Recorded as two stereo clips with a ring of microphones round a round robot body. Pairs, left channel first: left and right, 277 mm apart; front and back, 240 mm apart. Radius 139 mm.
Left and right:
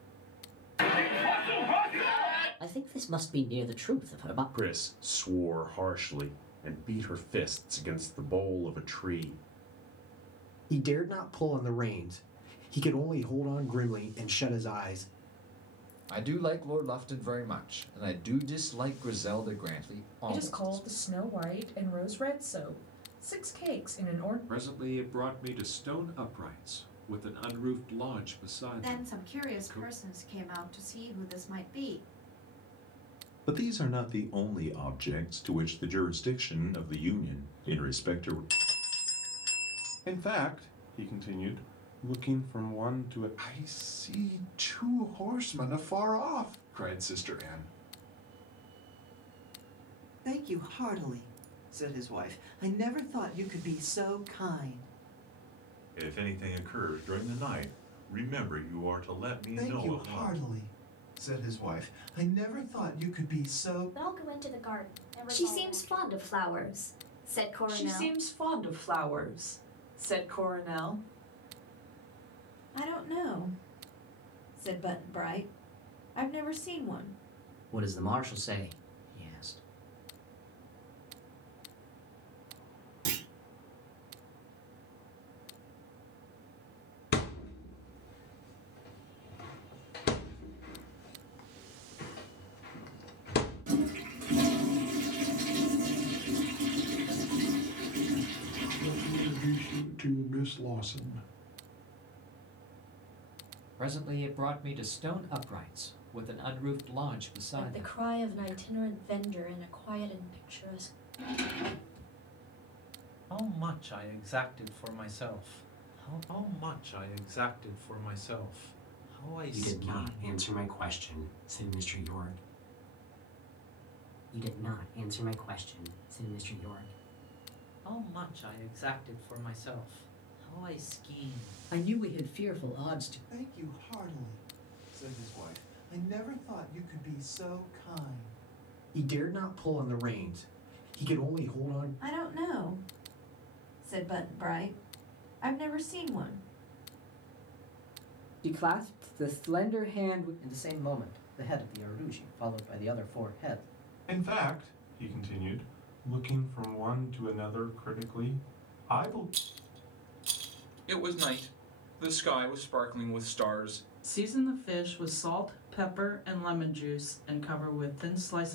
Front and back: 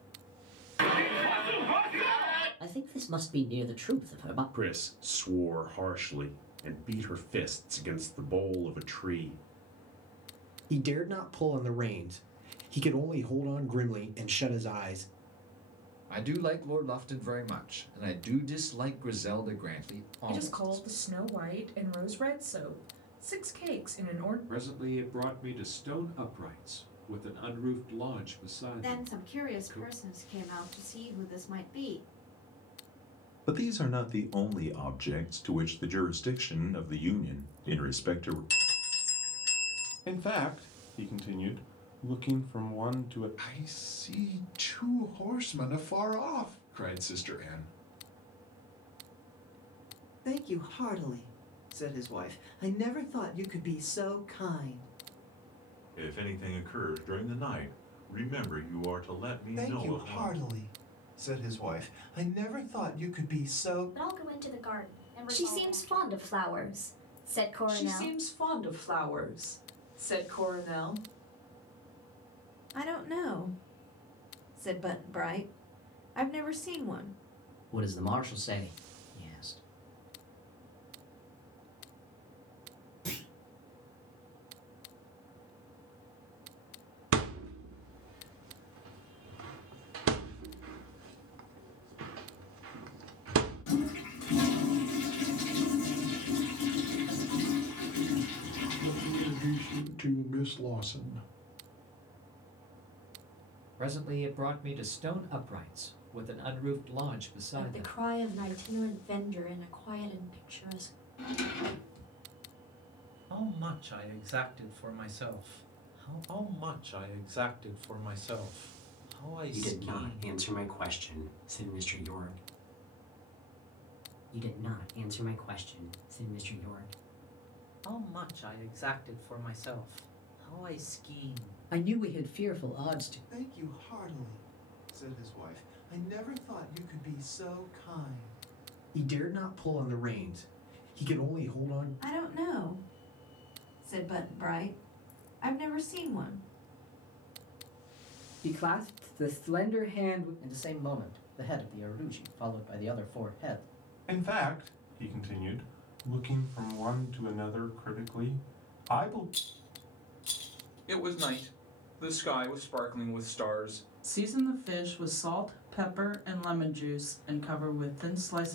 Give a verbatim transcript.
I think this must be near the truth of her mind. Pris swore harshly and beat her fists against the bole of a tree. He dared not pull on the reins. He could only hold on grimly and shut his eyes. I do like Lord Lufton very much, and I do dislike Griselda Grantley almost. It is called the Snow White and Rose Red soap. Six cakes in an order. Presently it brought me to stone uprights, with an unroofed lodge beside them. Then some curious persons came out to see who this might be. But these are not the only objects to which the jurisdiction of the Union, in respect to... In fact, he continued, looking from one to a... I see two horsemen afar off, cried Sister Anne. Thank you heartily, said his wife. I never thought you could be so kind. If anything occurs during the night, remember you are to let me Thank know. Thank you heartily, said his wife. I never thought you could be so... I'll go into the garden. And she seems fond of flowers, said Coronel. She seems fond of flowers, said Coronel. I don't know, said Button Bright. I've never seen one. What does the Marshal say? He asked. To Miss Lawson. Presently it brought me to stone uprights, with an unroofed lodge beside like them. The cry of an itinerant vendor in a quiet and picturesque. How much I exacted for myself. How, how much I exacted for myself. How I You did not answer my question, said Mister York. You did not answer my question, said Mister York. How much I exacted for myself. How I schemed. I knew we had fearful odds to... Thank you heartily, said his wife. I never thought you could be so kind. He dared not pull on the reins. He could only hold on... I don't know, said Button Bright. I've never seen one. He clasped the slender hand in the same moment, the head of the Aruji, followed by the other four heads. In fact, he continued, looking from one to another critically, I will... It was night. The sky was sparkling with stars. Season the fish with salt, pepper, and lemon juice, and cover with thin slices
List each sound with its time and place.
0.8 s a shout: 145° left, 1.4 m
2.6 s a man speaking: 145° right, 0.5 m
4.5 s a man speaking: 150° right, 0.5 m
10.7 s a man speaking: 150° left, 0.5 m
16.1 s a man speaking: 155° right, 0.6 m
20.3 s a woman speaking: 165° left, 0.7 m
24.5 s a man speaking: 105° right, 0.9 m
28.8 s a woman speaking: 45° right, 1.3 m
33.5 s a man speaking: 50° left, 0.6 m
38.5 s a bell: 45° left, 1.2 m
40.1 s a man speaking: 35° left, 0.6 m
43.4 s a man speaking: 15° right, 1.0 m
50.2 s a man speaking: 35° right, 1.0 m
56.0 s a man speaking: 65° right, 0.8 m
59.6 s a man speaking: 55° left, 1.4 m
64.0 s a woman speaking: 10° left, 1.4 m
65.3 s a woman speaking: 115° left, 1.6 m
67.7 s a woman speaking: 5° right, 1.8 m
72.7 s a woman speaking: 90° left, 0.8 m
77.7 s a man speaking: 30° right, 0.9 m
83.0 s a clunk: 85° right, 0.5 m
87.1 s a thud: 145° left, 0.5 m
93.7 s a toilet flushing: 25° right, 0.7 m
98.8 s a man speaking: 60° left, 1.5 m
103.8 s a man speaking: 145° right, 0.8 m
107.5 s a woman speaking: 70° left, 1.7 m
111.2 s a drawer: 5° left, 1.1 m
113.3 s a man speaking: straight behind, 0.7 m
116.3 s a man speaking: 125° left, 0.8 m
119.5 s a woman speaking: 70° left, 1.9 m
124.3 s a woman speaking: 15° left, 1.1 m
127.8 s a man speaking: 75° left, 1.2 m
131.7 s a man speaking: 45° left, 0.9 m
133.3 s a man speaking: 10° left, 1.7 m
138.9 s a man speaking: 25° right, 1.5 m
142.0 s a woman speaking: 5° right, 1.8 m
148.4 s a man speaking: 30° right, 0.6 m
150.4 s a man speaking: 60° left, 1.1 m
154.1 s a man speaking: 80° left, 1.9 m
159.3 s a rattle: 50° right, 0.7 m
160.9 s a man speaking: 75° right, 0.8 m
164.0 s a woman speaking: 105° left, 1.6 m